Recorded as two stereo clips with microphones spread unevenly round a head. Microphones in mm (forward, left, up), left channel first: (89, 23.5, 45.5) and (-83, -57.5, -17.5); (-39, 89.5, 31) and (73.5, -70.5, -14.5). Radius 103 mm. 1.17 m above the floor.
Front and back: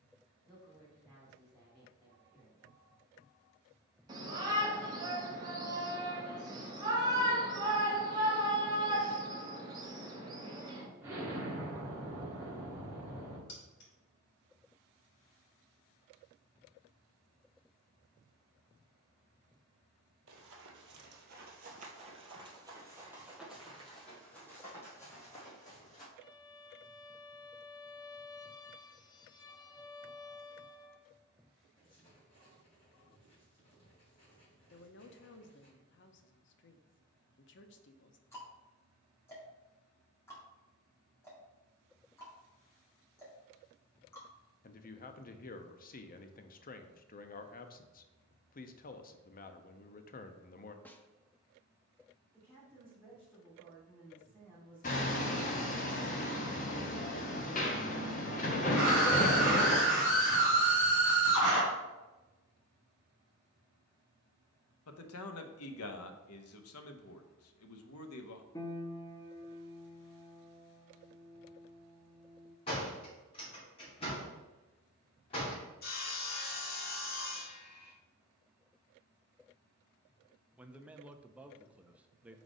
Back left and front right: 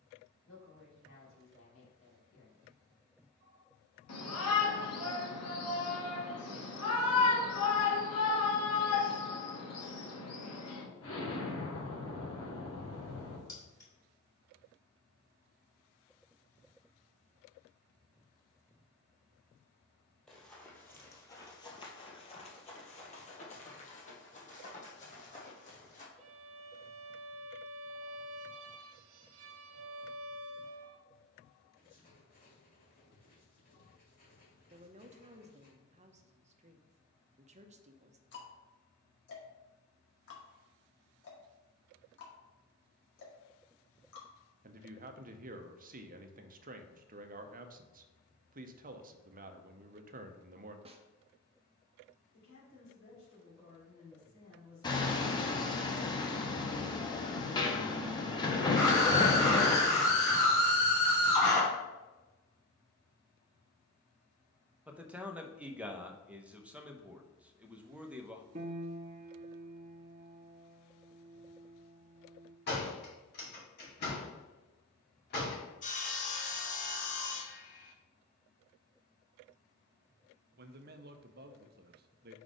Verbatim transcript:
Look over to Bowsy's and make them appearance. There were no townsmen, houses, streets, and church steeples. And if you happen to hear or see anything strange during our absence, please tell us of the matter when we return in the morning. The captain's vegetable garden in the sand was... But the town of Iga is of some importance. It was worthy of a... When the men looked above the cliffs, they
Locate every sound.
0.5 s a woman speaking: 110° left, 2.5 m
4.1 s a shout: 135° left, 1.8 m
11.0 s an explosion: 120° left, 1.6 m
13.5 s keys jangling: 55° left, 2.5 m
20.3 s running footsteps: 160° right, 1.6 m; by 26.1 s 85° left, 3 m
26.2 s a violin: 40° right, 0.6 m
31.8 s writing: 85° left, 2.5 m
34.7 s a woman speaking: 5° right, 0.7 m
38.3 s ticking: 100° left, 1.9 m
44.6 s a man speaking: 25° right, 0.6 m
50.9 s a snare drum: 75° right, 0.6 m
52.3 s a woman speaking: 110° left, 3 m
54.8 s hammering: 65° left, 0.9 m
58.8 s a scream: 55° left, 1.6 m
64.9 s a man speaking: 30° left, 0.8 m
68.5 s a piano: 5° right, 0.7 m
72.7 s a door slam: 90° left, 2.5 m
75.8 s sawing: 75° left, 1.0 m
80.6 s a man speaking: 80° right, 0.6 m